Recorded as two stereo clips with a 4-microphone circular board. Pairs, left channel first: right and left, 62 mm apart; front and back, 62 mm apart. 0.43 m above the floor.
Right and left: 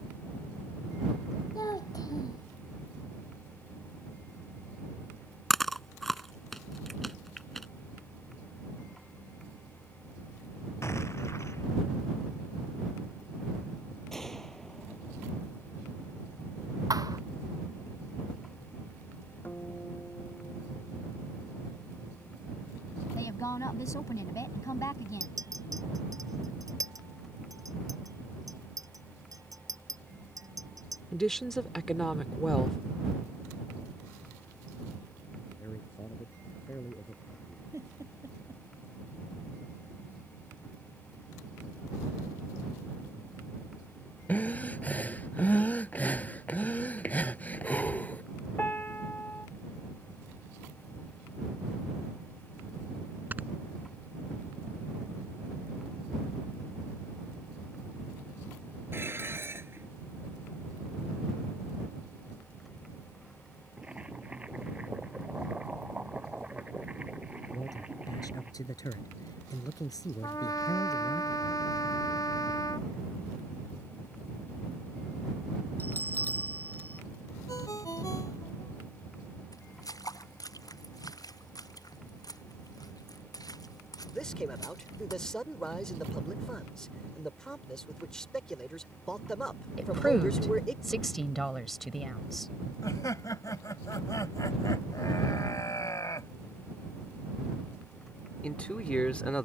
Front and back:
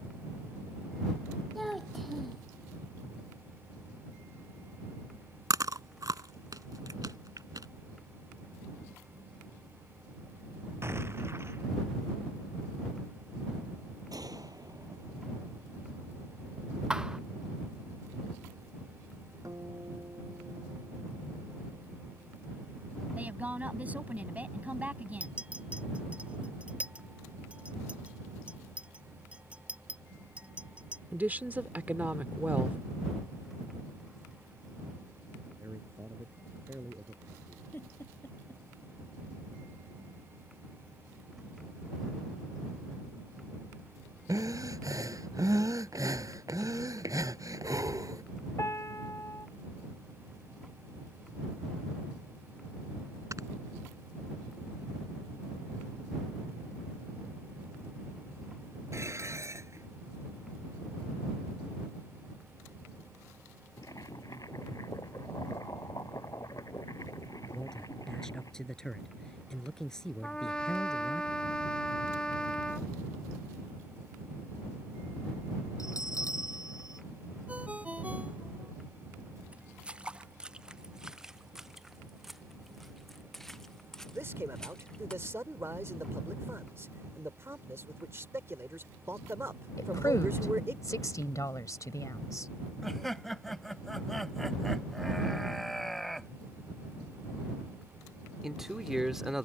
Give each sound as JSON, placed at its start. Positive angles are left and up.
{"t": 1.6, "sound": "a child speaking", "azimuth_deg": -90}
{"t": 5.5, "sound": "chewing", "azimuth_deg": -175}
{"t": 10.8, "sound": "an explosion", "azimuth_deg": -130}
{"t": 14.1, "sound": "a gunshot", "azimuth_deg": -175}
{"t": 16.9, "sound": "a thud", "azimuth_deg": 105}
{"t": 19.4, "sound": "a guitar", "azimuth_deg": -150}
{"t": 23.1, "sound": "a woman speaking", "azimuth_deg": -115}
{"t": 25.2, "sound": "a clink", "azimuth_deg": 110}
{"t": 31.1, "sound": "a woman speaking", "azimuth_deg": -170}
{"t": 35.5, "sound": "a man speaking", "azimuth_deg": -135}
{"t": 37.7, "sound": "a giggle", "azimuth_deg": 55}
{"t": 44.3, "sound": "breathing", "azimuth_deg": -155}
{"t": 48.6, "sound": "a piano", "azimuth_deg": -35}
{"t": 53.3, "sound": "snoring", "azimuth_deg": 150}
{"t": 58.9, "sound": "dishes clattering", "azimuth_deg": 140}
{"t": 63.8, "sound": "boiling", "azimuth_deg": 20}
{"t": 67.5, "sound": "a man speaking", "azimuth_deg": -80}
{"t": 70.2, "sound": "a trumpet", "azimuth_deg": -75}
{"t": 75.8, "sound": "a bell", "azimuth_deg": -30}
{"t": 77.5, "sound": "a ringtone", "azimuth_deg": -110}
{"t": 79.5, "sound": "footsteps", "azimuth_deg": -110}
{"t": 84.1, "sound": "a man speaking", "azimuth_deg": -165}
{"t": 89.8, "sound": "a woman speaking", "azimuth_deg": -5}
{"t": 92.8, "sound": "laughter", "azimuth_deg": -85}
{"t": 98.4, "sound": "a man speaking", "azimuth_deg": -110}